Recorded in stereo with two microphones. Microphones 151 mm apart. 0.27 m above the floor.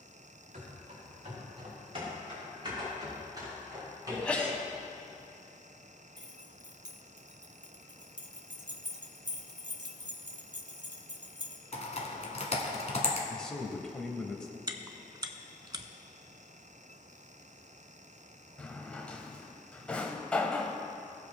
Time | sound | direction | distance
0.5 | running footsteps | 50° right (ahead or behind) | 3.5 m
4.1 | a sneeze | 10° left (ahead or behind) | 1.9 m
6.2 | keys jangling | 30° right (ahead or behind) | 0.8 m
11.7 | typing on a keyboard | 50° left (ahead or behind) | 1.2 m
13.3 | a man speaking | 5° left (ahead or behind) | 0.9 m
14.7 | chewing | 30° right (ahead or behind) | 0.5 m
18.6 | a drawer | 10° left (ahead or behind) | 0.7 m